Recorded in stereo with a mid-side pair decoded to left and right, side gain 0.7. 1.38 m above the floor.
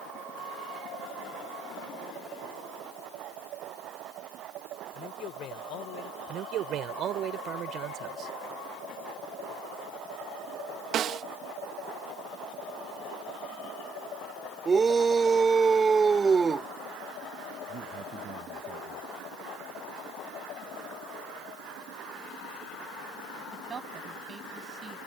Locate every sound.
4.9 s a man speaking: 45° left; by 6.2 s 65° left
6.3 s a man speaking: 50° right
10.9 s a snare drum: 45° right
14.7 s a shout: 20° right
17.7 s a man speaking: 45° right
23.5 s a woman speaking: 30° right